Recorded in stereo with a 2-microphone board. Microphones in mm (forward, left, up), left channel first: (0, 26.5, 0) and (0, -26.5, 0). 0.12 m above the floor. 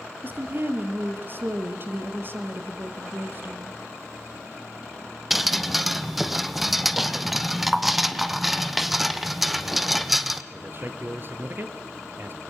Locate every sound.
0.2 s a woman speaking: 40° right (ahead or behind), 2.5 m
5.3 s dripping: 5° right (ahead or behind), 1.0 m
10.5 s a man speaking: 40° right (ahead or behind), 2 m